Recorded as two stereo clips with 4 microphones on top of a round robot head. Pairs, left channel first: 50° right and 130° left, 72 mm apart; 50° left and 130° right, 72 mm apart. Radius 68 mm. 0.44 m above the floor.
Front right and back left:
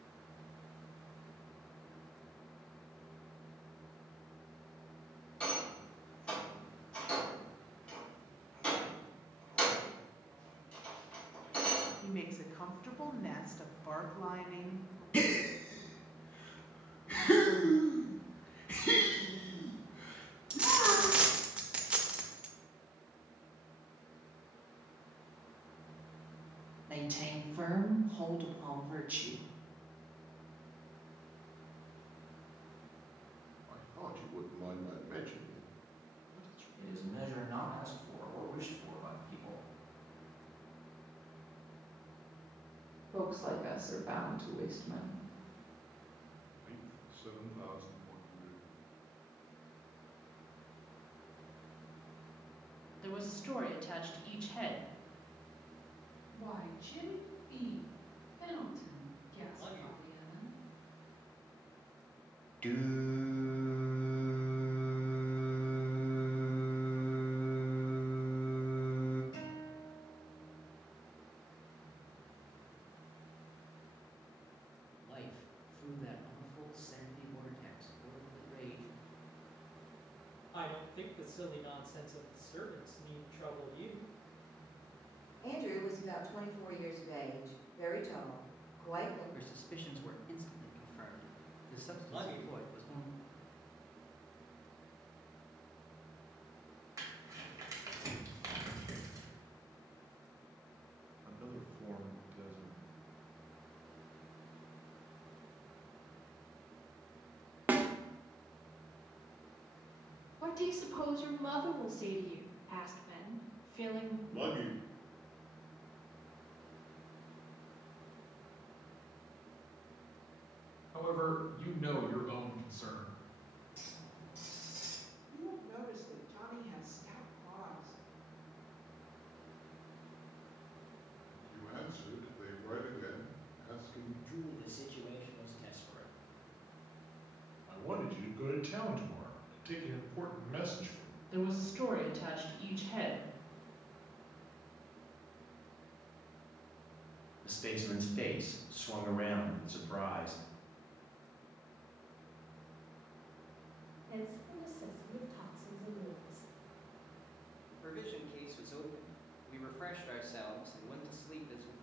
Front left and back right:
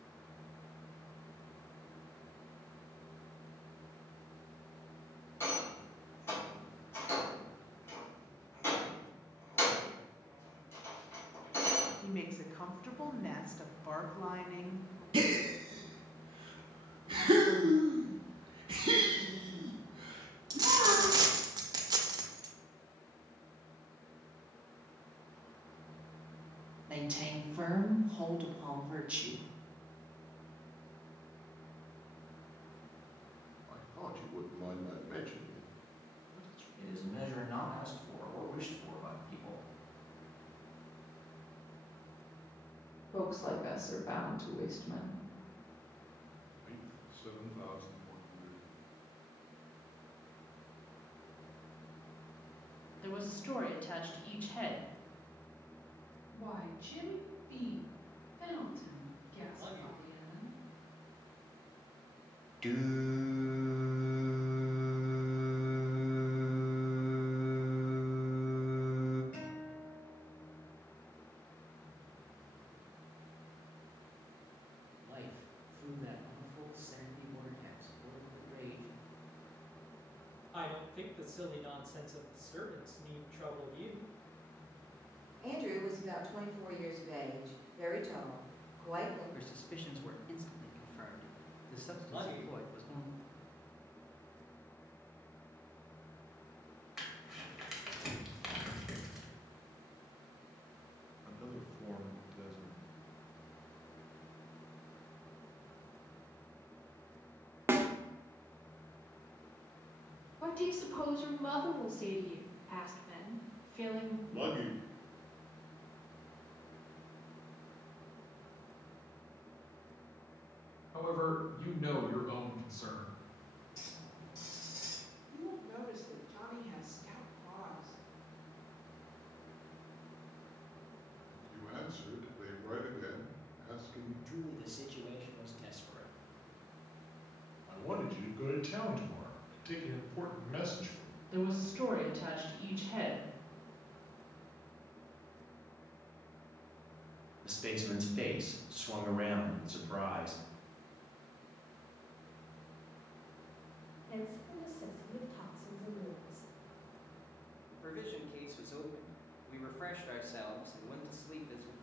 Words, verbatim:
He makes a comfortable nest of bark lining. Maintain firm hold upon virtue. I thought you wouldn't mind my mentioning it, but it's... It is a measure not asked for or wished for by the people. Folks like us are bound to waste money. Length, seven thousand one hundred. There was a story attached to each head. Why, Jimmy B. Pendleton, gasped Pollyanna. Do. Life through that awful sandy vortex whirled and raged. I don't think the silly nonsense of the servants need trouble you. Andrew was about twenty-four years of age, very tall, quite black. Her suspicions were instantly confirmed. The substance Money. employed was only... Another form of desert. What do you suppose your mother will say to you? Asked Ben, feeling... Money. However, you know your own concern. You won't notice that Johnny has stout paws. If you answered, they'd write again, asking... Truly, the situation was desperate. I wanted you to go to town tomorrow and take an important message for me. There was a story attached to each head. The spaceman's face swung around in surprise. Hence the necessity of toxins and rules. The provision case was opened. We refreshed ourselves and went to sleep as we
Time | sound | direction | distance
5.4 | a rattle | 15° left | 1.3 m
12.0 | a woman speaking | straight ahead | 0.7 m
15.1 | a gasp | 120° right | 0.5 m
20.5 | a dropped coin | 155° right | 0.5 m
26.9 | a woman speaking | 175° left | 1.1 m
33.7 | a man speaking | 105° left | 0.7 m
36.8 | a man speaking | 115° left | 1.8 m
43.1 | a woman speaking | 70° left | 1.0 m
46.6 | a man speaking | 85° left | 1.0 m
53.0 | a woman speaking | 10° left | 1.0 m
56.3 | a woman speaking | 5° right | 2 m
59.5 | a man speaking | 120° right | 1.1 m
62.6 | singing | 30° right | 0.7 m
69.3 | a guitar | 20° right | 2 m
75.0 | a man speaking | 120° right | 1.0 m
80.5 | a woman speaking | 30° right | 1.9 m
85.4 | a woman speaking | 40° right | 1.4 m
89.3 | a man speaking | 5° right | 0.8 m
92.0 | a man speaking | 45° left | 1.4 m
97.0 | crumpling | 140° left | 1.3 m
101.2 | a man speaking | 155° left | 0.8 m
107.7 | a snare drum | 170° right | 0.5 m
110.4 | a woman speaking | 20° right | 2 m
114.3 | a man speaking | straight behind | 1.2 m
120.9 | a man speaking | 10° left | 1.7 m
123.8 | a clink | 10° left | 2.5 m
125.3 | a woman speaking | 145° left | 1.3 m
131.3 | a man speaking | 65° right | 1.0 m
134.2 | a man speaking | 50° right | 0.9 m
137.7 | a man speaking | 105° left | 1.5 m
141.3 | a woman speaking | straight behind | 1.3 m
147.4 | a man speaking | 75° right | 1.0 m
154.1 | a woman speaking | 100° left | 1.8 m
157.7 | a man speaking | 5° left | 0.9 m